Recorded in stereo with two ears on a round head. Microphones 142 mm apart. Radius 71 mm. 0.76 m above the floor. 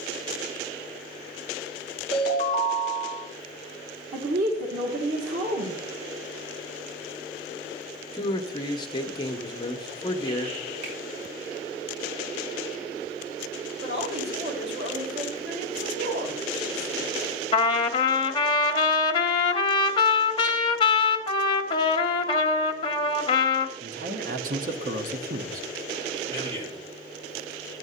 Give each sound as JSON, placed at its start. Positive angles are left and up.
{"t": 2.1, "sound": "a ringtone", "side_deg": -85, "distance_m": 2.5}
{"t": 4.1, "sound": "a woman speaking", "side_deg": -55, "distance_m": 1.7}
{"t": 8.1, "sound": "a man speaking", "side_deg": 25, "distance_m": 1.0}
{"t": 10.8, "sound": "a finger snap", "side_deg": -80, "distance_m": 5.5}
{"t": 13.8, "sound": "a woman speaking", "side_deg": -70, "distance_m": 3.5}
{"t": 17.5, "sound": "a trumpet", "side_deg": 30, "distance_m": 1.1}
{"t": 23.8, "sound": "a man speaking", "side_deg": -55, "distance_m": 1.1}
{"t": 26.2, "sound": "a man speaking", "side_deg": -40, "distance_m": 4.0}